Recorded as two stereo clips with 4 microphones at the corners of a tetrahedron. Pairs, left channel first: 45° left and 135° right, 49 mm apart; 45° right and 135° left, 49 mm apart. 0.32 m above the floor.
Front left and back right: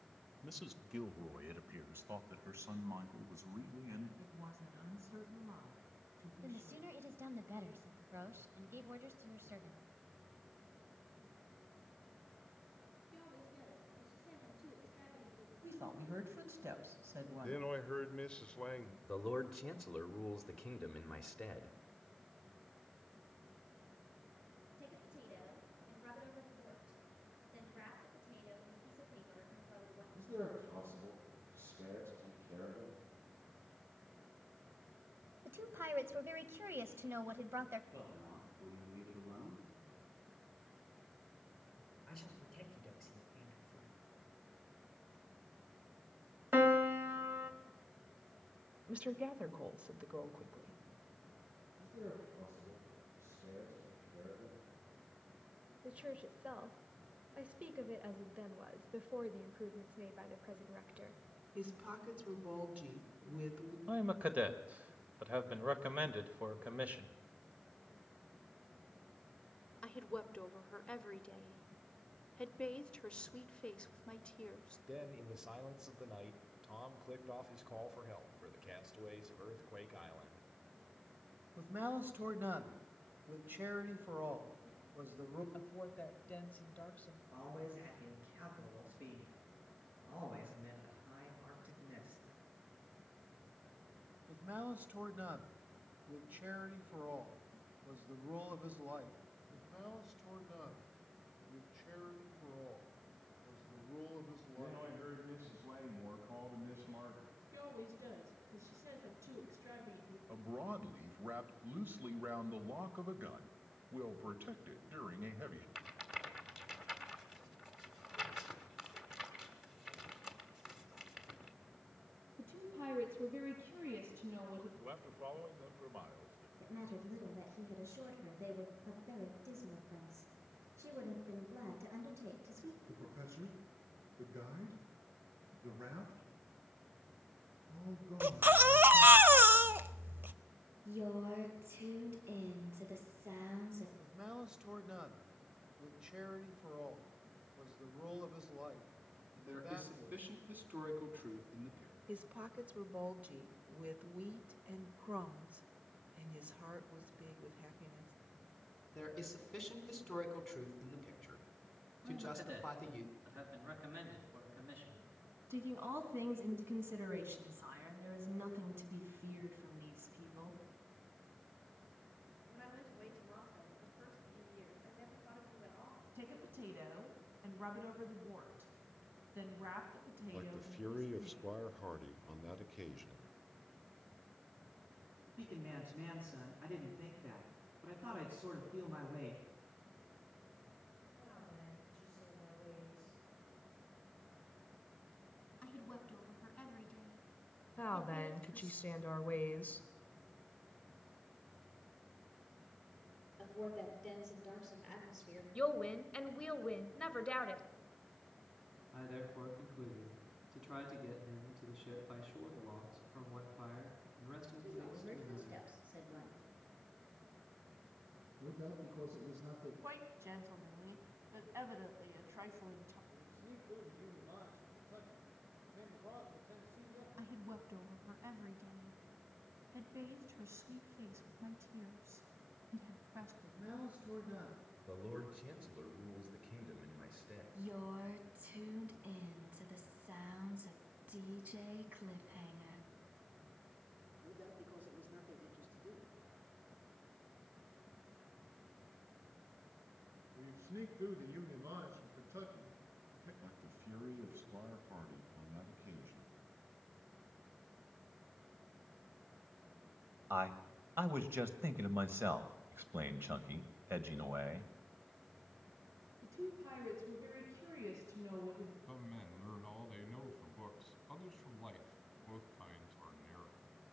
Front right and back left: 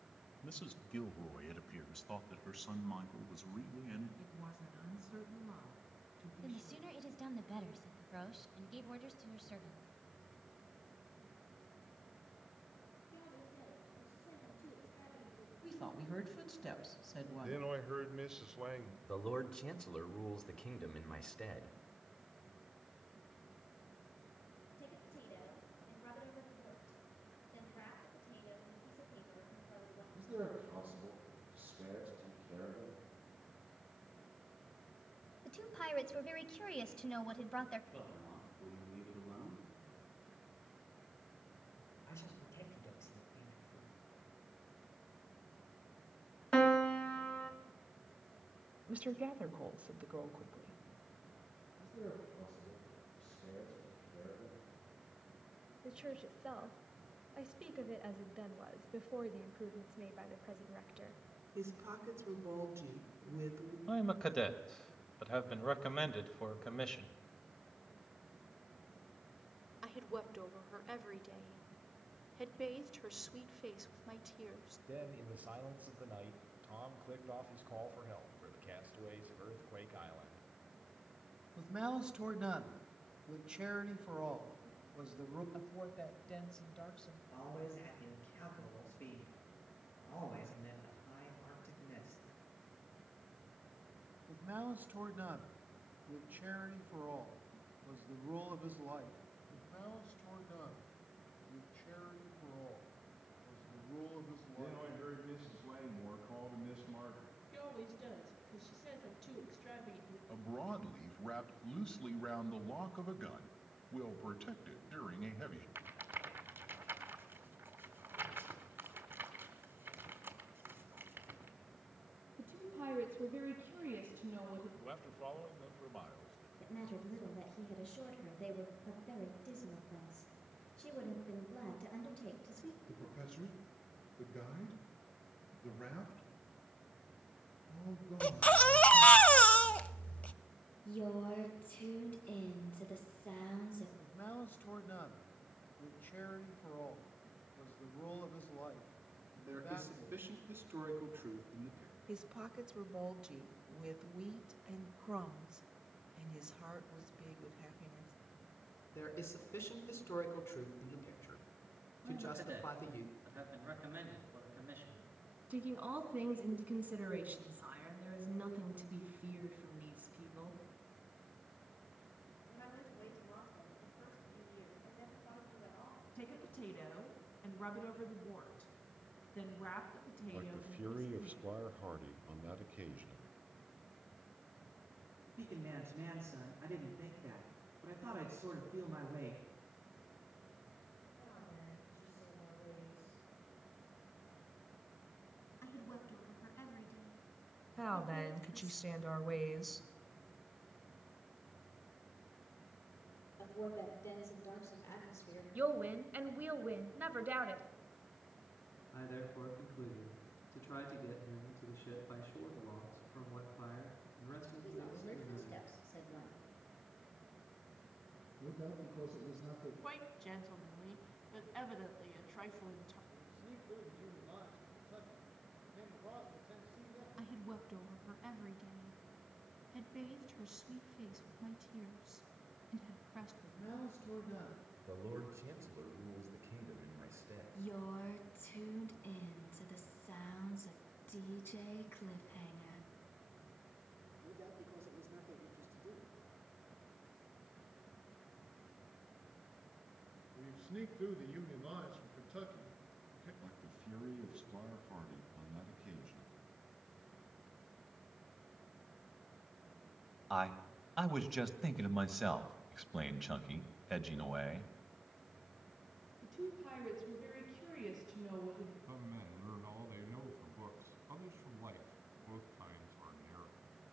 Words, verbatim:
Missus Gilroy, it appears, thought that her son Michael was really in... It was an uncertain love. Then the sooner it is done, the better, said the Broche, and gave orders to her servants. We thought we heard footsteps, said one. Then I heard Missus Lang. The Lord Chancellor rules the kingdom in my stead. Take a potato and rub it over the dirt. Then wrap the potato in a piece of paper and throw it away. Is there a constable spared to take care of it? The two pirates were very curious to know what had brought their... Well, now, will you leave it alone? I shall protect you, Duxie, and her friend. Mister Gathercole, said the girl quickly. Is there a constable spared to take care of it? The church itself. I speak of it as it then was, before the improvements made by the present rector. His pockets were bulgy with... I am a cadet, but have been recommended for a commission. I had wept over her every day, had bathed her sweet face with my tears. Then, in the silence of the night, Tom clicked off his call for help for the castaways of Earthquake Island. With malice toward none, with charity for all, was the rule athwart that dense and darksome. Always at incalculable speed, always amid a high Arctic mist. With malice toward none, with charity for all, was the rule of his life. With malice toward none, with charity for all, was the rule of his life. Then I heard Missus Langmore call to Miss Margaret. She always does, because she says I'm too extravagant. A broadleaf wrapped loosely round the lock of a gun will protect it during a heavy... The two pirates were very curious to know what... After following them for miles... It mattered little that he had assured her they were a very dismal place. She would have been glad to undertake to sweep... The professor? The guide? The raft? Oh, God. You're tuned in to the sounds of... With malice toward none, with charity for all, was the rule of his life. There is sufficient historical truth in the pair. His pockets were bulgy with wheat and crumbs, and his heart was big with happiness. There is sufficient historical truth in the picture to justify the youth that have been recommended for a commission. Taking all things into consideration, sire, there is nothing to be feared from these people. When I went away to Moscow for the first few years, I never thought of you at all. Take a potato and rub it over the wart. Then wrap the potato... Like the fury of Squire Hardy on that occasion. Speaking man's man, son, I didn't think that, but I thought I'd sort of feel my way. Oh, man, she's so my ways. I had wept over her every day. How, then, could she stand our ways? Athwart that dense and darksome atmosphere. You'll win, and we'll win, never doubt it. I therefore concluded to try to get him to the ship by shore belongs from what fire and rest in peace. We heard footsteps, said one. No doubt because it was not the... Quite gentlemanly, but evidently a trifle intolerant. I had wept over her every day, had bathed her sweet face with my tears, and had pressed with malice toward none. The Lord Chancellor rules the kingdom in my stead. You're tuned in to the sounds of D J Cliffhanger. No doubt because it was not their interest to do. We've sneaked through the Union lines from Kentucky. Like the fury of Squire Hardy on that occasion. I, I was just thinking of myself, explained Chunky, edging away. The two pirates were very curious to know what it... Some men learn all they know from books, others from life. Both kinds are narrow.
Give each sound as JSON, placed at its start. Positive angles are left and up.
{"t": 0.4, "sound": "a man speaking", "azimuth_deg": -30, "distance_m": 0.9}
{"t": 4.2, "sound": "a woman speaking", "azimuth_deg": -145, "distance_m": 4.0}
{"t": 6.4, "sound": "a woman speaking", "azimuth_deg": -135, "distance_m": 1.6}
{"t": 13.1, "sound": "a woman speaking", "azimuth_deg": -50, "distance_m": 5.0}
{"t": 15.6, "sound": "a woman speaking", "azimuth_deg": -125, "distance_m": 2.5}
{"t": 17.4, "sound": "a man speaking", "azimuth_deg": 75, "distance_m": 1.0}
{"t": 19.0, "sound": "a man speaking", "azimuth_deg": -25, "distance_m": 1.4}
{"t": 24.8, "sound": "a woman speaking", "azimuth_deg": -65, "distance_m": 7.5}
{"t": 30.1, "sound": "a man speaking", "azimuth_deg": -155, "distance_m": 8.5}
{"t": 35.5, "sound": "a woman speaking", "azimuth_deg": -115, "distance_m": 1.5}
{"t": 37.9, "sound": "a man speaking", "azimuth_deg": -115, "distance_m": 7.0}
{"t": 42.1, "sound": "a man speaking", "azimuth_deg": -45, "distance_m": 6.5}
{"t": 46.5, "sound": "a piano", "azimuth_deg": -105, "distance_m": 1.7}
{"t": 48.9, "sound": "a woman speaking", "azimuth_deg": 175, "distance_m": 1.4}
{"t": 51.8, "sound": "a man speaking", "azimuth_deg": -110, "distance_m": 6.5}
{"t": 55.8, "sound": "a woman speaking", "azimuth_deg": -165, "distance_m": 1.2}
{"t": 61.5, "sound": "a woman speaking", "azimuth_deg": 160, "distance_m": 4.0}
{"t": 63.9, "sound": "a man speaking", "azimuth_deg": -110, "distance_m": 1.4}
{"t": 69.8, "sound": "a woman speaking", "azimuth_deg": 60, "distance_m": 0.9}
{"t": 74.9, "sound": "a man speaking", "azimuth_deg": 155, "distance_m": 1.4}
{"t": 81.6, "sound": "a man speaking", "azimuth_deg": -155, "distance_m": 2.0}
{"t": 85.5, "sound": "a woman speaking", "azimuth_deg": 10, "distance_m": 1.4}
{"t": 87.3, "sound": "a man speaking", "azimuth_deg": -80, "distance_m": 7.0}
{"t": 94.3, "sound": "a man speaking", "azimuth_deg": 175, "distance_m": 1.4}
{"t": 99.5, "sound": "a man speaking", "azimuth_deg": -50, "distance_m": 1.4}
{"t": 104.6, "sound": "a man speaking", "azimuth_deg": -150, "distance_m": 3.0}
{"t": 107.5, "sound": "a woman speaking", "azimuth_deg": -130, "distance_m": 6.0}
{"t": 110.3, "sound": "a man speaking", "azimuth_deg": -110, "distance_m": 1.8}
{"t": 115.8, "sound": "a rattle", "azimuth_deg": 145, "distance_m": 1.8}
{"t": 122.4, "sound": "a woman speaking", "azimuth_deg": -175, "distance_m": 8.5}
{"t": 124.8, "sound": "a man speaking", "azimuth_deg": -125, "distance_m": 1.5}
{"t": 126.6, "sound": "a woman speaking", "azimuth_deg": -110, "distance_m": 6.0}
{"t": 132.9, "sound": "a man speaking", "azimuth_deg": -115, "distance_m": 5.5}
{"t": 138.2, "sound": "a baby crying", "azimuth_deg": -100, "distance_m": 0.6}
{"t": 140.8, "sound": "a woman speaking", "azimuth_deg": -95, "distance_m": 6.5}
{"t": 144.0, "sound": "a man speaking", "azimuth_deg": -70, "distance_m": 1.5}
{"t": 149.5, "sound": "a man speaking", "azimuth_deg": 175, "distance_m": 3.5}
{"t": 152.1, "sound": "a woman speaking", "azimuth_deg": -165, "distance_m": 1.2}
{"t": 158.9, "sound": "a man speaking", "azimuth_deg": -40, "distance_m": 3.5}
{"t": 162.0, "sound": "a man speaking", "azimuth_deg": 180, "distance_m": 5.0}
{"t": 165.5, "sound": "a woman speaking", "azimuth_deg": -170, "distance_m": 3.5}
{"t": 172.5, "sound": "a woman speaking", "azimuth_deg": -55, "distance_m": 6.0}
{"t": 176.2, "sound": "a woman speaking", "azimuth_deg": -95, "distance_m": 3.0}
{"t": 180.3, "sound": "a man speaking", "azimuth_deg": 140, "distance_m": 1.0}
{"t": 185.4, "sound": "a man speaking", "azimuth_deg": 175, "distance_m": 3.5}
{"t": 191.2, "sound": "a woman speaking", "azimuth_deg": -45, "distance_m": 7.5}
{"t": 195.6, "sound": "a woman speaking", "azimuth_deg": -30, "distance_m": 4.0}
{"t": 197.8, "sound": "a woman speaking", "azimuth_deg": 40, "distance_m": 1.4}
{"t": 203.4, "sound": "a woman speaking", "azimuth_deg": -50, "distance_m": 7.5}
{"t": 205.6, "sound": "a woman speaking", "azimuth_deg": 110, "distance_m": 1.6}
{"t": 208.9, "sound": "a man speaking", "azimuth_deg": -55, "distance_m": 4.0}
{"t": 214.6, "sound": "a woman speaking", "azimuth_deg": -75, "distance_m": 6.0}
{"t": 218.4, "sound": "a man speaking", "azimuth_deg": -150, "distance_m": 4.0}
{"t": 219.8, "sound": "a woman speaking", "azimuth_deg": -120, "distance_m": 2.5}
{"t": 223.1, "sound": "a man speaking", "azimuth_deg": -155, "distance_m": 8.5}
{"t": 227.2, "sound": "a woman speaking", "azimuth_deg": -145, "distance_m": 2.0}
{"t": 233.4, "sound": "a man speaking", "azimuth_deg": -80, "distance_m": 5.0}
{"t": 234.8, "sound": "a man speaking", "azimuth_deg": 160, "distance_m": 6.0}
{"t": 237.5, "sound": "a woman speaking", "azimuth_deg": -80, "distance_m": 3.0}
{"t": 244.2, "sound": "a man speaking", "azimuth_deg": 170, "distance_m": 5.0}
{"t": 250.3, "sound": "a man speaking", "azimuth_deg": -145, "distance_m": 4.5}
{"t": 253.4, "sound": "a man speaking", "azimuth_deg": -155, "distance_m": 1.8}
{"t": 260.3, "sound": "a man speaking", "azimuth_deg": -135, "distance_m": 1.5}
{"t": 266.2, "sound": "a woman speaking", "azimuth_deg": -135, "distance_m": 7.5}
{"t": 268.9, "sound": "a man speaking", "azimuth_deg": 135, "distance_m": 2.5}